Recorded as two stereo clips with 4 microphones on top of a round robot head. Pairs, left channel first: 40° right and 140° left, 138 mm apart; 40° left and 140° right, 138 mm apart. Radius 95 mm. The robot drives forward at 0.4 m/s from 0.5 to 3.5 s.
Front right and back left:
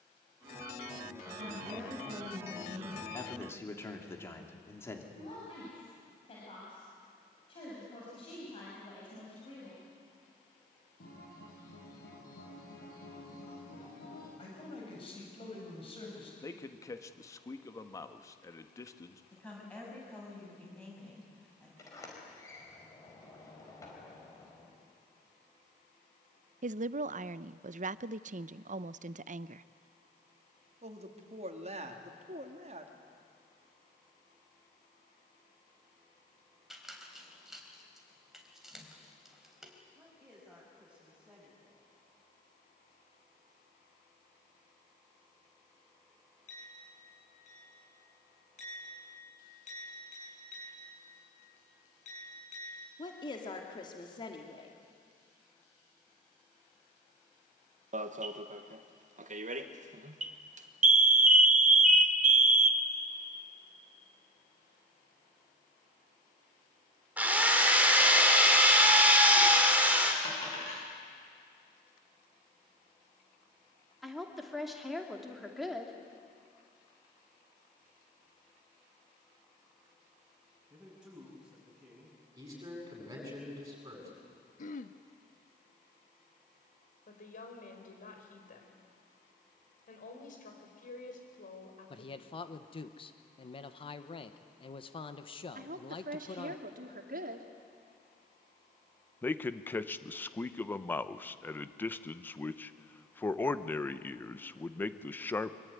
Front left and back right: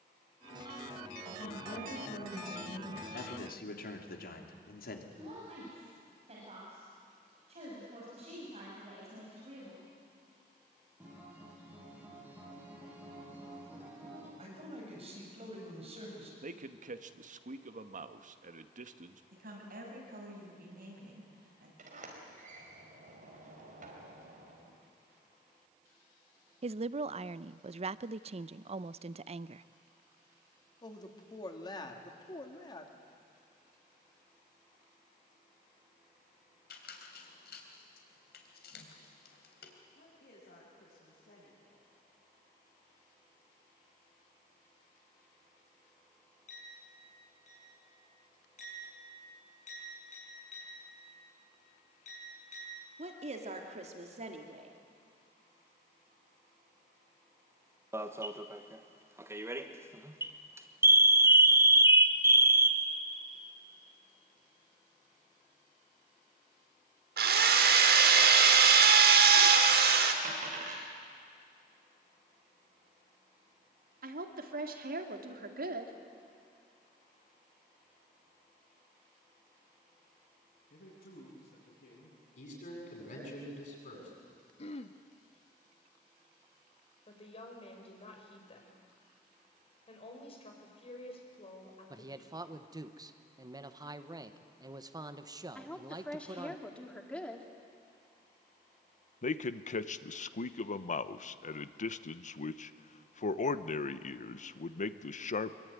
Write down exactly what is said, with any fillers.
After this, he returned to the giant and said, I thought I could see floating on the surface. They can catch the squeak of a mouse at a distance. Become every color you would be making. His liberal irony was rapidly changing almost into anger. Oh, the poor lad, the poor lad. What is our Christmas anyway? What is our Christmas anyway? Uh, it's all okay. Okay, you ready? Mm-hmm. I hope the fresh hair will do her good. Eastern Convention dispersed. But the young man did not heed them, and only struck a furious blow at But he had fought with dukes and men of high rank, and was fond of show, and liked to put on... will do her good. They can catch the squeak of a mouse at a distance which, for ordinary ears, would make the sharp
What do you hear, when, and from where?
1.3 s a woman speaking: 90° left, 4 m; by 3.0 s 100° left, 4.5 m
3.1 s a man speaking: 30° left, 3 m; by 5.0 s 35° left, 3 m
5.1 s a woman speaking: 95° right, 6.5 m
11.0 s a guitar: 65° right, 8.5 m
14.4 s a man speaking: 95° right, 8 m
16.4 s a man speaking: 110° right, 1.2 m
19.3 s a woman speaking: 120° right, 6.5 m
21.8 s a sliding door: 110° right, 4.5 m
26.6 s a woman speaking: 175° left, 0.6 m
30.8 s a man speaking: 100° left, 2.5 m
36.7 s a squeak: 55° left, 3.5 m
40.0 s a woman speaking: 60° left, 7 m
46.5 s a clink: straight ahead, 7.5 m
53.0 s a woman speaking: 100° right, 1.9 m
57.9 s an alarm: 150° left, 1.5 m
67.2 s a drill: 140° right, 2 m
70.2 s a dropped coin: 105° right, 10 m
74.0 s a woman speaking: 130° right, 2.5 m
80.7 s a man speaking: 55° left, 8 m
82.4 s a man speaking: 75° left, 8 m
84.6 s throat clearing: 10° right, 1.1 m
87.1 s a woman speaking: 10° right, 4.5 m
91.9 s a man speaking: 85° right, 1.1 m
95.5 s a woman speaking: 120° left, 2.5 m
99.2 s a man speaking: 35° left, 1.0 m